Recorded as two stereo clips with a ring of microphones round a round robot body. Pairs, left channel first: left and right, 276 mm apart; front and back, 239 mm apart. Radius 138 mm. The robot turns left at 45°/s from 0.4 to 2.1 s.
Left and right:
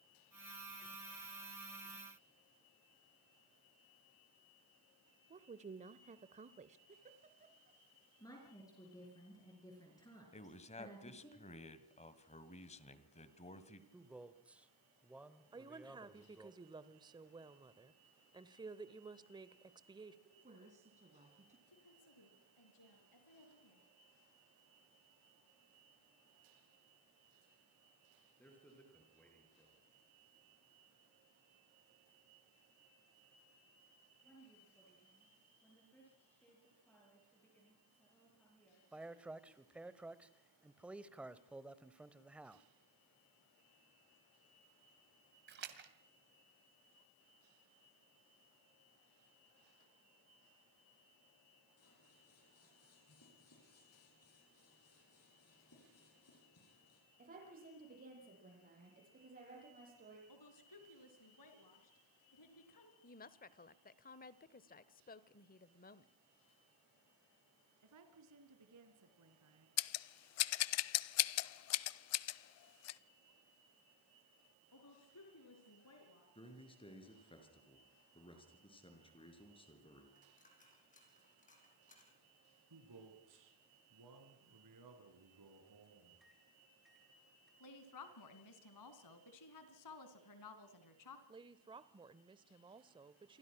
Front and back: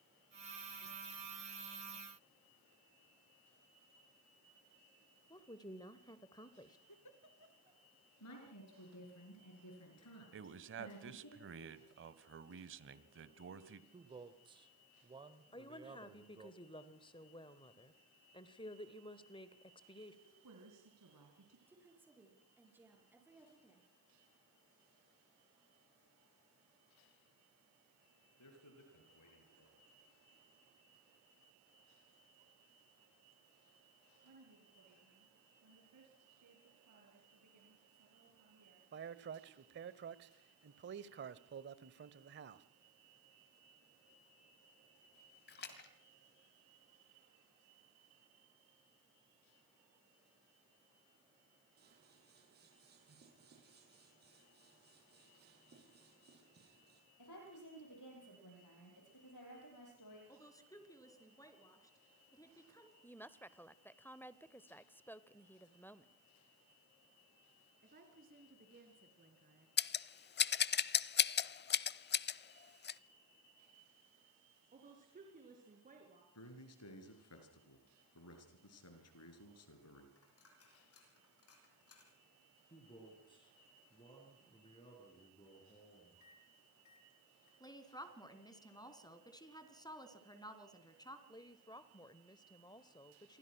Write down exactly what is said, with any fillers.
What would you not have accomplished? My plans were different at different times. It was at this period of her reasoning that Dorothy... Two bolts. One Are you unhappy because you love him so well, Mother, and feel that you must make expiation? Where is such a lucky Tiffin City and jam every other day. There's the liquid waiting for her. Fire trucks, repair trucks, and police cars pulled up in front of the house. If I presume to begin, said Blinkiron, it's because I reckon my story, although scrupulously whitewashed, it had become... You must recollect that Comrade Bickersdyke spoke in the heat of the moment. If I presume to begin, said Blinkiron. Although scrupulously whitewashed... During these days of festival, the rest of the cemetery is also very... Two bolts. One and the other will go home. Lady Throckmorton missed him also, but she had the solace of her novels and her chocolate. Lady Throckmorton missed him also, but she...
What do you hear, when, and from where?
5.3 s a woman speaking: 55° right, 1.0 m
6.9 s a giggle: 25° right, 1.8 m
8.2 s a woman speaking: 10° left, 5.5 m
10.3 s a man speaking: 155° left, 1.8 m
13.9 s a man speaking: 165° right, 1.5 m
15.5 s a woman speaking: 40° right, 1.2 m
20.2 s a woman speaking: 155° right, 4 m
21.7 s a woman speaking: 100° left, 7 m
28.4 s a man speaking: 5° left, 7 m
34.2 s a woman speaking: 175° left, 8.5 m
38.9 s a man speaking: 175° right, 1.1 m
45.5 s a splash: 45° right, 2 m
51.8 s scissors: 130° left, 9 m
57.2 s a woman speaking: 30° right, 10 m
60.3 s a woman speaking: 75° left, 4.5 m
63.0 s a woman speaking: 75° left, 1.0 m
67.8 s a woman speaking: 120° right, 3.5 m
69.8 s scissors: 50° left, 0.6 m
74.7 s a woman speaking: 125° left, 4 m
76.3 s a man speaking: 20° left, 5 m
80.2 s a dropped coin: 25° left, 5.5 m
82.7 s a man speaking: 75° right, 4.5 m
86.2 s a microwave: straight ahead, 3.5 m
87.6 s a woman speaking: 75° left, 3.5 m
91.3 s a woman speaking: 45° right, 0.9 m